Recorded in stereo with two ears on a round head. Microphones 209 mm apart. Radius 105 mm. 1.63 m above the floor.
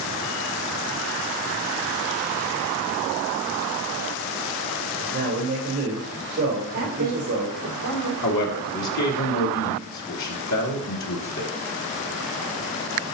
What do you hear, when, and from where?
5.1 s a man speaking: 40° right (ahead or behind), 3.5 m
6.7 s a woman speaking: 40° right (ahead or behind), 4 m
8.2 s a man speaking: 75° left (ahead or behind), 2.5 m